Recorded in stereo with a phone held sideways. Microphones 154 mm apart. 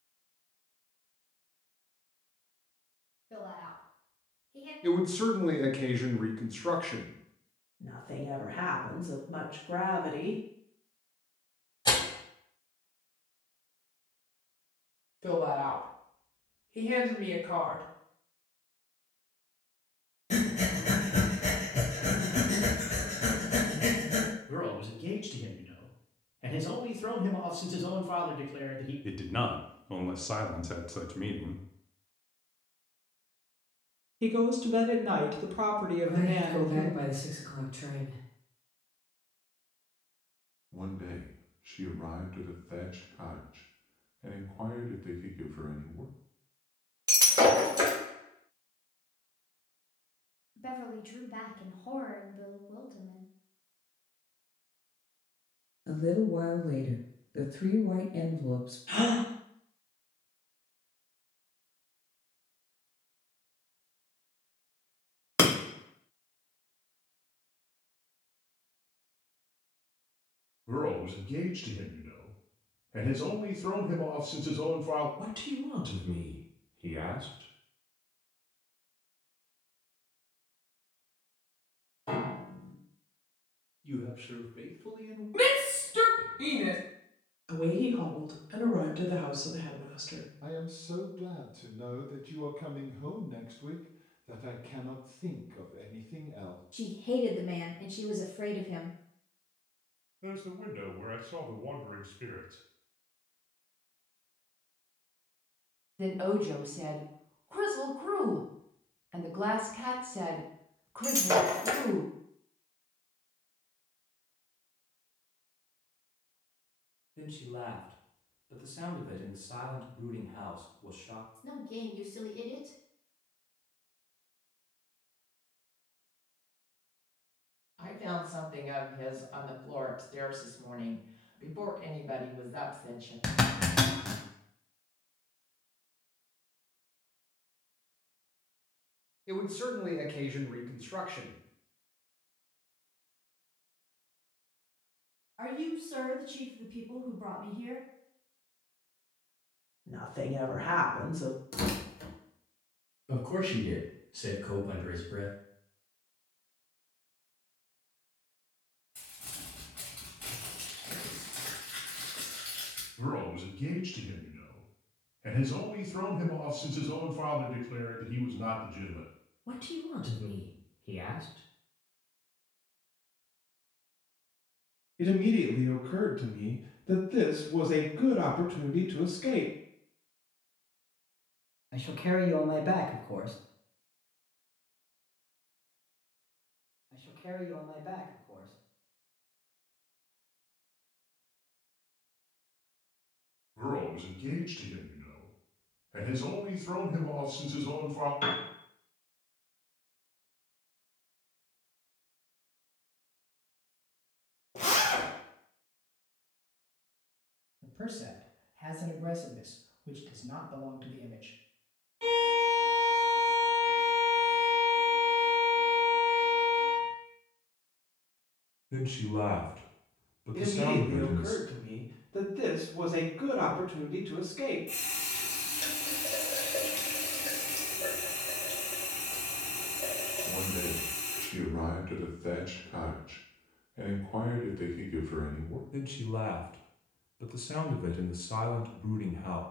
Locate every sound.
3.3 s a woman speaking: 75° left (ahead or behind), 1.6 m
4.8 s a man speaking: centre (ahead or behind), 0.6 m
7.8 s a woman speaking: 65° left (ahead or behind), 1.0 m
11.8 s tearing paper: 25° left (ahead or behind), 1.6 m
15.2 s a woman speaking: 60° left (ahead or behind), 1.4 m
20.3 s breathing: 45° left (ahead or behind), 0.7 m
24.5 s a man speaking: 40° left (ahead or behind), 1.0 m
29.0 s a man speaking: 5° left (ahead or behind), 0.5 m
34.2 s a woman speaking: 45° right (ahead or behind), 0.6 m
36.0 s a man speaking: 35° left (ahead or behind), 1.6 m
40.7 s a man speaking: 5° right (ahead or behind), 1.0 m
47.1 s breaking glass: 25° right (ahead or behind), 0.9 m
50.6 s a woman speaking: 60° left (ahead or behind), 0.8 m
55.9 s a woman speaking: 75° left (ahead or behind), 0.9 m
58.9 s a gasp: 65° left (ahead or behind), 1.3 m
65.4 s breaking glass: 20° left (ahead or behind), 1.2 m
70.7 s a man speaking: 20° left (ahead or behind), 0.6 m
75.2 s a man speaking: 30° right (ahead or behind), 1.0 m
82.1 s a piano: 30° left (ahead or behind), 2.0 m
83.8 s a man speaking: 35° left (ahead or behind), 1.4 m
85.3 s a shout: 40° left (ahead or behind), 1.9 m
87.5 s a woman speaking: 65° left (ahead or behind), 1.8 m
90.4 s a man speaking: 55° right (ahead or behind), 0.9 m
96.7 s a woman speaking: 50° left (ahead or behind), 0.5 m
100.2 s a man speaking: 60° right (ahead or behind), 0.6 m
106.0 s a woman speaking: 10° right (ahead or behind), 0.8 m
111.0 s breaking glass: 20° right (ahead or behind), 0.7 m
117.2 s a man speaking: 60° left (ahead or behind), 1.3 m
121.3 s a woman speaking: 70° left (ahead or behind), 1.3 m
127.8 s a woman speaking: 75° left (ahead or behind), 2.0 m
133.2 s a zipper: 5° left (ahead or behind), 0.5 m
139.3 s a man speaking: 5° left (ahead or behind), 0.9 m
145.4 s a woman speaking: 30° right (ahead or behind), 1.1 m
149.9 s a woman speaking: 20° left (ahead or behind), 1.0 m
151.5 s tearing paper: 75° left (ahead or behind), 0.7 m
153.1 s a man speaking: 85° left, 1.6 m
158.9 s crumpling: 10° left (ahead or behind), 1.6 m
163.0 s a man speaking: 65° left (ahead or behind), 1.4 m
169.5 s a man speaking: 50° left (ahead or behind), 0.6 m
175.0 s a man speaking: 80° left, 1.0 m
181.7 s a man speaking: 85° left, 0.7 m
186.9 s a man speaking: 25° left (ahead or behind), 1.1 m
193.6 s a man speaking: 30° left (ahead or behind), 1.4 m
198.2 s a piano: 50° left (ahead or behind), 0.9 m
204.6 s a zipper: 45° left (ahead or behind), 0.6 m
207.6 s a man speaking: 45° right (ahead or behind), 1.1 m
212.0 s a violin: 40° right (ahead or behind), 0.6 m
218.7 s a man speaking: 65° left (ahead or behind), 0.9 m
220.3 s a man speaking: 55° left (ahead or behind), 1.2 m
224.7 s a running tap: 45° left (ahead or behind), 0.7 m
230.3 s a man speaking: 65° left (ahead or behind), 1.5 m
235.7 s a man speaking: 70° left (ahead or behind), 0.6 m